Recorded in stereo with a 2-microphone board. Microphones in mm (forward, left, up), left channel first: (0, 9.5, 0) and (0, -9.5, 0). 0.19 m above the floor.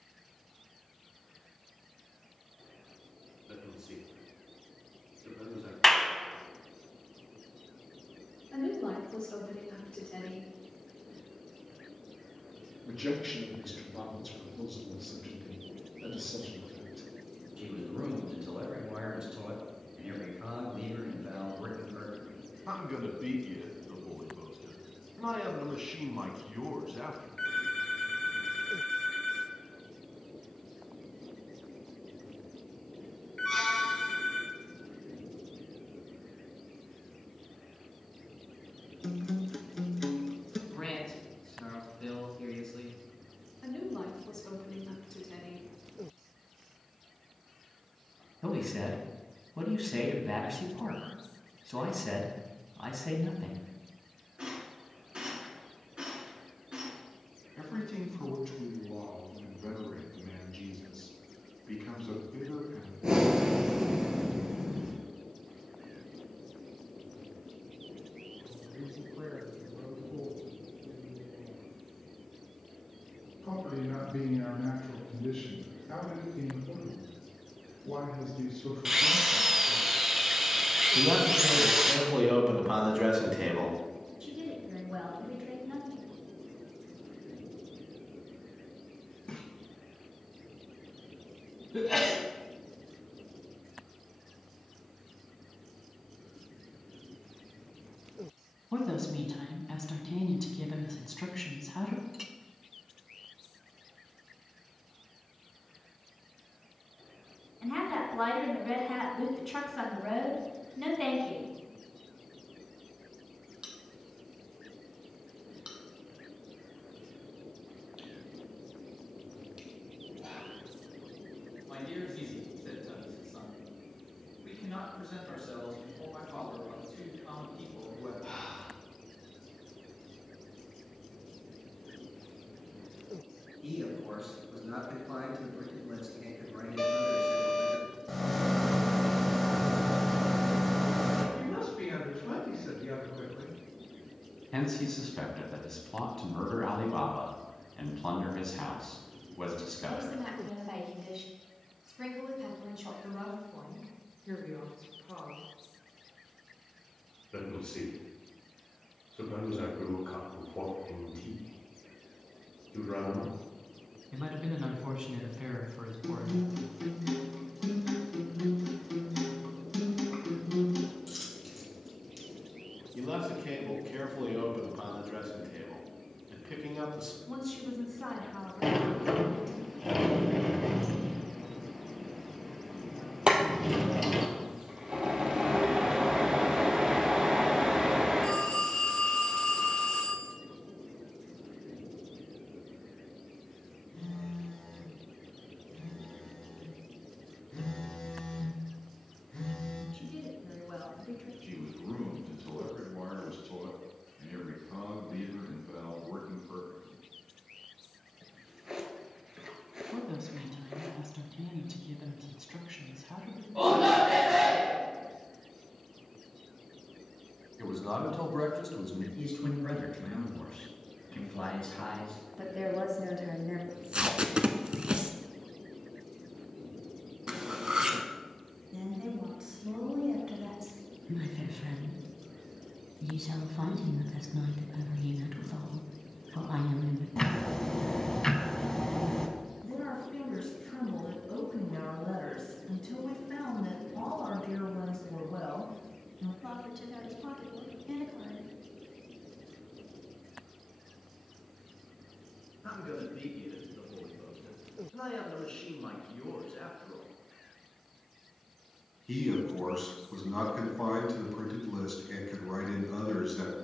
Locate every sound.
3.5 s a man speaking: 35° right (ahead or behind), 2.5 m
5.8 s a clap: 20° left (ahead or behind), 0.9 m
8.5 s a woman speaking: 70° left (ahead or behind), 3.5 m
12.8 s a man speaking: 5° right (ahead or behind), 2.5 m
17.6 s a man speaking: 55° right (ahead or behind), 2.5 m
22.7 s a man speaking: 25° right (ahead or behind), 1.1 m
27.4 s a phone ringing: 60° left (ahead or behind), 2.5 m
33.5 s a squeak: 25° left (ahead or behind), 0.9 m
39.0 s a guitar: 20° left (ahead or behind), 0.7 m
40.7 s a man speaking: 30° left (ahead or behind), 1.7 m
43.6 s a woman speaking: 30° left (ahead or behind), 1.8 m
48.4 s a man speaking: 5° right (ahead or behind), 1.3 m
54.4 s a rattle: 55° right (ahead or behind), 2.5 m
57.6 s a man speaking: 30° left (ahead or behind), 1.6 m
63.0 s breathing: 40° right (ahead or behind), 1.3 m
68.5 s a man speaking: 15° right (ahead or behind), 1.1 m
73.4 s a man speaking: 45° left (ahead or behind), 3 m
78.8 s a drill: 30° right (ahead or behind), 0.9 m
81.0 s a man speaking: 35° right (ahead or behind), 1.4 m
84.2 s a woman speaking: 45° right (ahead or behind), 2 m
89.3 s a splash: 65° left (ahead or behind), 1.9 m
91.7 s a sneeze: 15° left (ahead or behind), 1.5 m
98.7 s a woman speaking: 20° left (ahead or behind), 1.4 m
102.1 s a clink: 15° right (ahead or behind), 0.6 m
107.6 s a woman speaking: 5° left (ahead or behind), 2 m
113.6 s a bell: 45° right (ahead or behind), 1.1 m
120.2 s whispering: 45° right (ahead or behind), 3 m
121.7 s a man speaking: 25° left (ahead or behind), 1.9 m
128.2 s breathing: 50° left (ahead or behind), 3 m
133.6 s a man speaking: 10° right (ahead or behind), 2 m
136.8 s an alarm: 10° left (ahead or behind), 3 m
138.1 s a rattle: 10° left (ahead or behind), 1.7 m
141.3 s a woman speaking: 55° left (ahead or behind), 3 m
144.5 s a man speaking: 25° left (ahead or behind), 1.1 m
149.8 s a woman speaking: 30° right (ahead or behind), 1.7 m
153.0 s a woman speaking: 25° left (ahead or behind), 3 m
157.3 s a man speaking: 60° left (ahead or behind), 3 m
164.1 s a man speaking: 45° right (ahead or behind), 1.3 m
166.0 s a guitar: 5° right (ahead or behind), 1.8 m
171.1 s a dropped coin: 10° right (ahead or behind), 2 m
172.9 s a man speaking: 30° right (ahead or behind), 1.5 m
177.3 s a woman speaking: 5° left (ahead or behind), 1.7 m
178.6 s a sliding door: centre (ahead or behind), 0.8 m
183.3 s boiling: 60° right (ahead or behind), 1.9 m
188.2 s a phone ringing: 65° left (ahead or behind), 3.5 m
193.9 s a phone buzzing: 60° left (ahead or behind), 2.5 m
199.9 s a woman speaking: 35° left (ahead or behind), 1.8 m
201.4 s a man speaking: 5° left (ahead or behind), 1.3 m
208.2 s a drawer: 35° right (ahead or behind), 0.9 m
209.9 s a woman speaking: 25° right (ahead or behind), 1.1 m
213.6 s a shout: 20° right (ahead or behind), 1.1 m
217.6 s a man speaking: 15° left (ahead or behind), 1.1 m
219.2 s a man speaking: 50° left (ahead or behind), 2.5 m
222.4 s a woman speaking: 10° right (ahead or behind), 1.3 m
223.7 s tape being pulled: 65° right (ahead or behind), 0.6 m
227.3 s cutlery clinking: 45° right (ahead or behind), 0.9 m
228.7 s a woman speaking: 35° right (ahead or behind), 3 m
230.6 s a woman speaking: 15° right (ahead or behind), 1.0 m
237.2 s ticking: 35° left (ahead or behind), 0.9 m
239.6 s a woman speaking: 45° left (ahead or behind), 2 m
246.4 s a woman speaking: 5° right (ahead or behind), 1.1 m
252.6 s a man speaking: 55° left (ahead or behind), 1.8 m
259.1 s a man speaking: 10° left (ahead or behind), 1.4 m